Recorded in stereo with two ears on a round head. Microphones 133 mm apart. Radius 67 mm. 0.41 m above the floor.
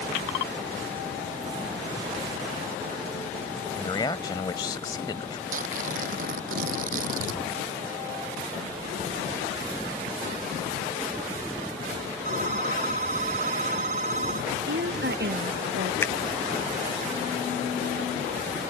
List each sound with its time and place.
3.8 s a man speaking: 30° left (ahead or behind)
5.5 s tearing paper: 60° right (ahead or behind)
12.2 s a phone ringing: 55° right (ahead or behind)
14.7 s a woman speaking: 75° right (ahead or behind)
16.0 s a finger snap: 15° left (ahead or behind)